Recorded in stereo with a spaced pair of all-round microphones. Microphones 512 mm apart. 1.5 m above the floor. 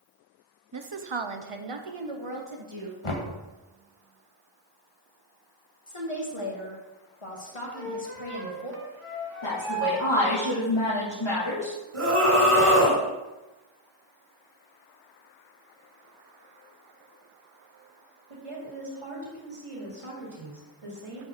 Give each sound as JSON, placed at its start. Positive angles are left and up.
{"t": 0.7, "sound": "a woman speaking", "side_deg": -35, "distance_m": 0.8}
{"t": 3.0, "sound": "knocking", "side_deg": 75, "distance_m": 1.3}
{"t": 5.9, "sound": "a woman speaking", "side_deg": 75, "distance_m": 1.7}
{"t": 7.7, "sound": "a flute", "side_deg": 80, "distance_m": 4.5}
{"t": 9.4, "sound": "a woman speaking", "side_deg": 60, "distance_m": 1.9}
{"t": 11.9, "sound": "a scream", "side_deg": -85, "distance_m": 3.0}
{"t": 18.3, "sound": "a woman speaking", "side_deg": -75, "distance_m": 2.0}